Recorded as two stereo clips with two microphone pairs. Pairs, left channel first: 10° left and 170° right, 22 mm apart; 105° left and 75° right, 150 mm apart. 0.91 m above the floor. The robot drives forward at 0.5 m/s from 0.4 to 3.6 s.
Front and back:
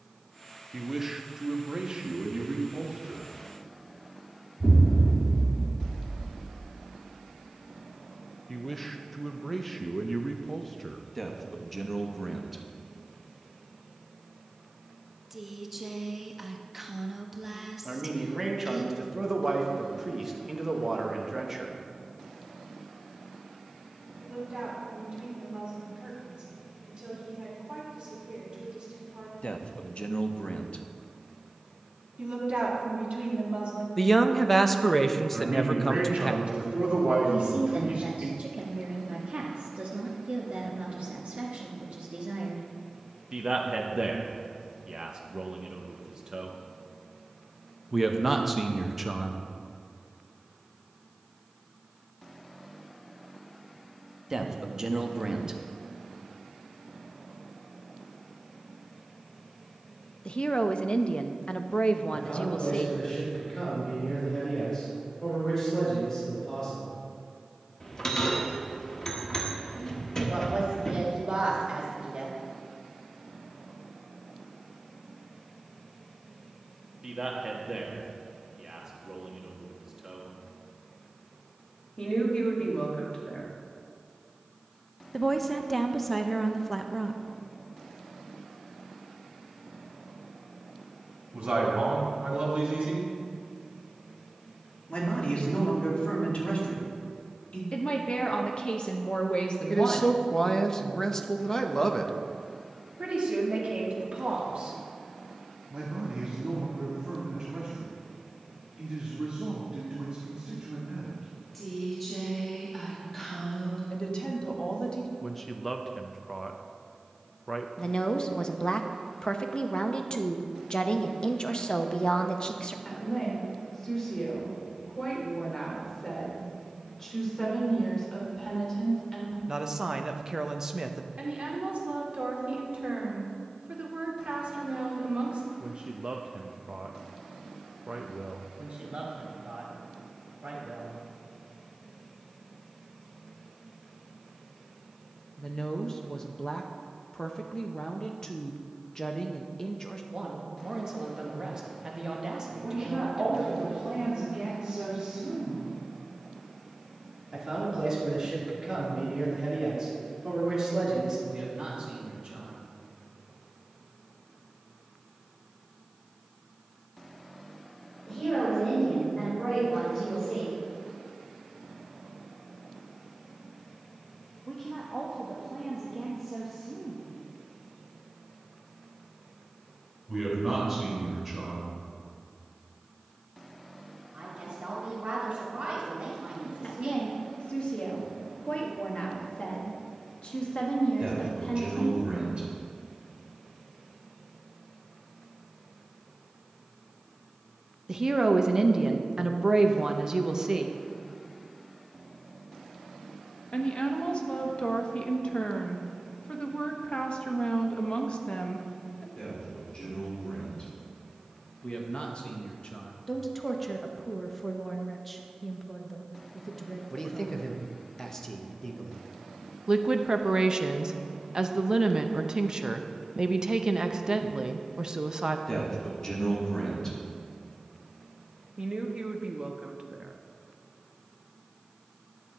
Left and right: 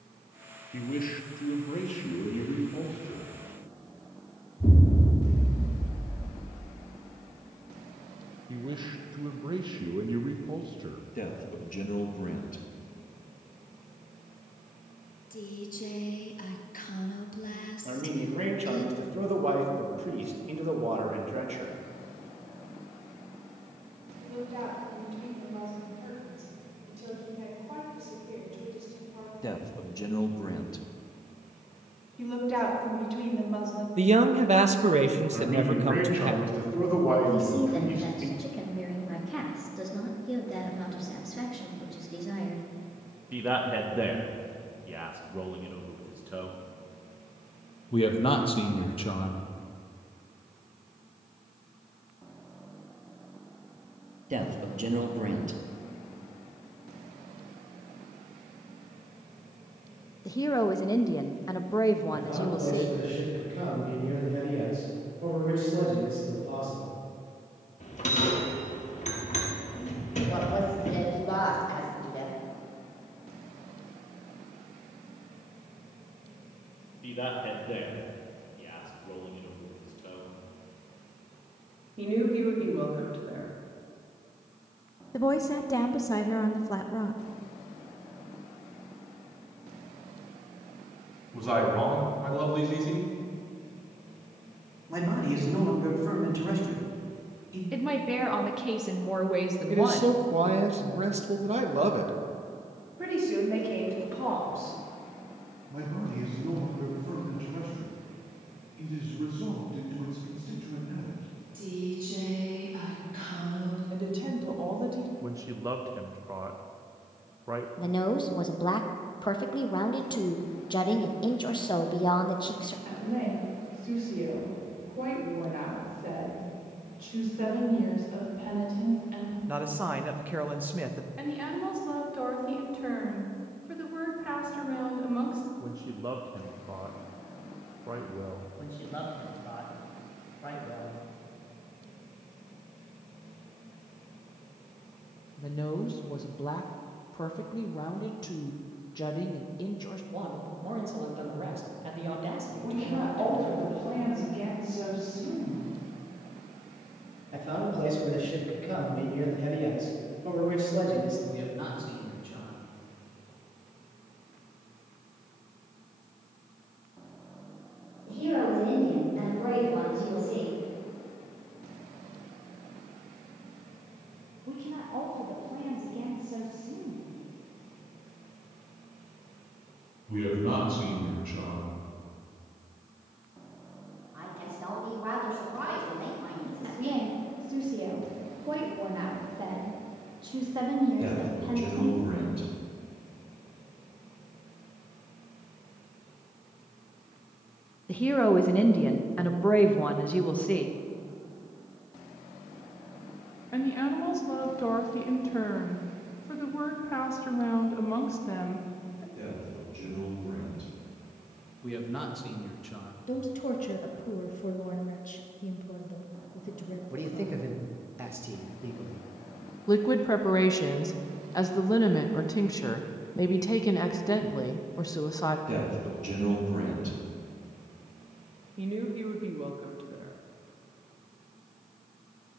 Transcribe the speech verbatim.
We wish to embrace you in your new posture. We wish to embrace you in your repulsor. Death of General Grant. D J Iconoblast. Armenian rape charge to throw the wife of a priest into the water and drench her. He looked out from between the muslin curtains until he had quite disappeared to a distant part. Death of General Grant. He looked out from between the muslin. The young have aspirations that never come to pass. You see then that chicken rearing by cats does not give that amount of satisfaction which is desired. See that head there? He asked, rolling it over with his toe. We have not seen your charm. Death of General Grant. The hero is an Indian, and a brave one, as you will see. The ship could come be near the Medias, over which sledging is still possible. What was his loss? Asked Nita. See that head there? He asked, rolling it over with his toe. He knew he would be welcomed there. The boy sat down beside her on the flat rock. Was I wrong, my lovely Zizi? My body is no longer firm and terrestrial. It, it might bear on the case in more ways than it one. It is so quiet and restful that I love it. Pretty soon they came to the palms. My body is no longer firm and terrestrial. It is resolved into its constituent element. D J Icono. And attend to all the details. When she loved him, trot. Right. The nose was a black, perfectly rounded tube, jutting an inch or so beyond the cheeks. At length, Susio, quite worn out, said, "Choose seven years of penitence and..." Not a sign of Carolyn Smith. And the animals loved Dorothy in turn, for the word passed around amongst... When she loved him, trot. Right well. When she loved him, trot. Right well. The nose was a black, perfectly rounded tube, jutting an inch or one, more insolent than the rest, had the audacity. We cannot alter the plans again so soon. I found a place where the ship could come be near the heavy ice, over which sledging is... We have not seen your charm. The hero is an Indian, and a brave one, as you will see. We cannot alter the plans again so soon. We have not seen your charm. I guess they'll be rather surprised when they find me. At the end, Susio, quite worn out, said, "Choose seven years Death of penitence." General Grant. The hero is an Indian, and a brave one, as you will see. And the animals loved Dorothy in turn, for the word passed around amongst them. Death of General Grant. We have not seen your charm. Don't torture a poor, forlorn wretch, he implored them, with a dread. What do you think of him? Asked he, eagerly. Liquid preparations, as the liniment or tincture, may be taken accidentally or suicidally. Death of General Grant. He knew he would be welcomed there.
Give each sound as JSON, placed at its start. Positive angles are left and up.
{"t": 0.7, "sound": "a man speaking", "azimuth_deg": 100, "distance_m": 0.7}
{"t": 4.6, "sound": "an explosion", "azimuth_deg": 50, "distance_m": 1.2}
{"t": 8.5, "sound": "a man speaking", "azimuth_deg": -60, "distance_m": 0.5}
{"t": 11.2, "sound": "a man speaking", "azimuth_deg": 95, "distance_m": 1.0}
{"t": 15.3, "sound": "a woman speaking", "azimuth_deg": 115, "distance_m": 1.0}
{"t": 17.9, "sound": "a man speaking", "azimuth_deg": -95, "distance_m": 1.2}
{"t": 24.2, "sound": "a woman speaking", "azimuth_deg": -125, "distance_m": 3.0}
{"t": 29.4, "sound": "a man speaking", "azimuth_deg": 40, "distance_m": 0.8}
{"t": 32.2, "sound": "a woman speaking", "azimuth_deg": -165, "distance_m": 2.0}
{"t": 34.0, "sound": "a man speaking", "azimuth_deg": -65, "distance_m": 0.5}
{"t": 35.3, "sound": "a man speaking", "azimuth_deg": -155, "distance_m": 2.5}
{"t": 37.3, "sound": "a woman speaking", "azimuth_deg": -170, "distance_m": 1.1}
{"t": 43.3, "sound": "a man speaking", "azimuth_deg": -150, "distance_m": 0.8}
{"t": 47.9, "sound": "a man speaking", "azimuth_deg": 120, "distance_m": 0.6}
{"t": 54.3, "sound": "a man speaking", "azimuth_deg": -105, "distance_m": 1.0}
{"t": 60.2, "sound": "a woman speaking", "azimuth_deg": 40, "distance_m": 0.5}
{"t": 62.1, "sound": "a man speaking", "azimuth_deg": -55, "distance_m": 2.5}
{"t": 67.8, "sound": "a bell", "azimuth_deg": 75, "distance_m": 1.2}
{"t": 70.3, "sound": "a woman speaking", "azimuth_deg": 165, "distance_m": 2.0}
{"t": 77.0, "sound": "a man speaking", "azimuth_deg": 125, "distance_m": 1.6}
{"t": 82.0, "sound": "a woman speaking", "azimuth_deg": -35, "distance_m": 2.0}
{"t": 85.1, "sound": "a woman speaking", "azimuth_deg": 85, "distance_m": 0.5}
{"t": 91.3, "sound": "a man speaking", "azimuth_deg": -165, "distance_m": 2.5}
{"t": 94.9, "sound": "a man speaking", "azimuth_deg": -10, "distance_m": 2.5}
{"t": 97.7, "sound": "a woman speaking", "azimuth_deg": 10, "distance_m": 0.7}
{"t": 99.7, "sound": "a man speaking", "azimuth_deg": -50, "distance_m": 0.7}
{"t": 103.0, "sound": "a woman speaking", "azimuth_deg": -150, "distance_m": 2.0}
{"t": 105.7, "sound": "a man speaking", "azimuth_deg": -120, "distance_m": 1.5}
{"t": 111.5, "sound": "a woman speaking", "azimuth_deg": -75, "distance_m": 2.0}
{"t": 113.9, "sound": "a woman speaking", "azimuth_deg": -30, "distance_m": 1.3}
{"t": 115.2, "sound": "a man speaking", "azimuth_deg": -55, "distance_m": 0.6}
{"t": 117.8, "sound": "a woman speaking", "azimuth_deg": 55, "distance_m": 0.7}
{"t": 122.8, "sound": "a woman speaking", "azimuth_deg": -60, "distance_m": 2.5}
{"t": 129.5, "sound": "a man speaking", "azimuth_deg": -145, "distance_m": 0.6}
{"t": 131.2, "sound": "a woman speaking", "azimuth_deg": -160, "distance_m": 1.9}
{"t": 135.6, "sound": "a man speaking", "azimuth_deg": -140, "distance_m": 0.5}
{"t": 138.6, "sound": "a man speaking", "azimuth_deg": 180, "distance_m": 2.0}
{"t": 145.4, "sound": "a woman speaking", "azimuth_deg": 60, "distance_m": 0.6}
{"t": 150.1, "sound": "a man speaking", "azimuth_deg": -115, "distance_m": 1.6}
{"t": 152.6, "sound": "a woman speaking", "azimuth_deg": -110, "distance_m": 2.5}
{"t": 157.3, "sound": "a man speaking", "azimuth_deg": -105, "distance_m": 2.5}
{"t": 161.3, "sound": "a man speaking", "azimuth_deg": -130, "distance_m": 3.5}
{"t": 168.1, "sound": "a woman speaking", "azimuth_deg": -50, "distance_m": 3.5}
{"t": 174.5, "sound": "a woman speaking", "azimuth_deg": -70, "distance_m": 1.2}
{"t": 180.1, "sound": "a man speaking", "azimuth_deg": -85, "distance_m": 3.5}
{"t": 184.1, "sound": "a woman speaking", "azimuth_deg": -155, "distance_m": 3.0}
{"t": 186.6, "sound": "a woman speaking", "azimuth_deg": -20, "distance_m": 1.3}
{"t": 191.0, "sound": "a man speaking", "azimuth_deg": -125, "distance_m": 3.5}
{"t": 197.9, "sound": "a woman speaking", "azimuth_deg": 170, "distance_m": 0.7}
{"t": 203.5, "sound": "a woman speaking", "azimuth_deg": 35, "distance_m": 1.0}
{"t": 209.2, "sound": "a man speaking", "azimuth_deg": -35, "distance_m": 3.5}
{"t": 211.6, "sound": "a man speaking", "azimuth_deg": 15, "distance_m": 1.3}
{"t": 213.1, "sound": "a woman speaking", "azimuth_deg": 95, "distance_m": 0.9}
{"t": 216.9, "sound": "a man speaking", "azimuth_deg": -20, "distance_m": 0.9}
{"t": 219.7, "sound": "a woman speaking", "azimuth_deg": 155, "distance_m": 0.6}
{"t": 225.5, "sound": "a man speaking", "azimuth_deg": -55, "distance_m": 2.0}
{"t": 228.6, "sound": "a woman speaking", "azimuth_deg": -125, "distance_m": 1.0}